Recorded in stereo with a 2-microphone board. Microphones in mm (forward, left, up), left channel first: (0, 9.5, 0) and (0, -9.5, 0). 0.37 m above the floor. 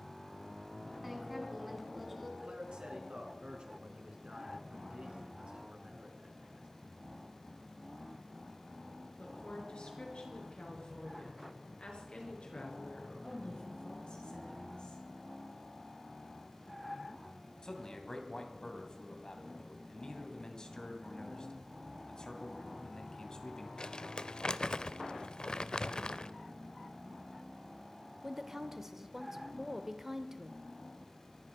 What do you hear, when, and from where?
1.0 s a woman speaking: centre (ahead or behind), 4 m
2.4 s a man speaking: 70° right (ahead or behind), 3.5 m
9.2 s a woman speaking: 75° left (ahead or behind), 5 m
13.2 s a woman speaking: 70° left (ahead or behind), 5.5 m
17.6 s a man speaking: 45° left (ahead or behind), 2.5 m
23.8 s crumpling: 50° left (ahead or behind), 0.5 m
28.2 s a woman speaking: 20° right (ahead or behind), 0.9 m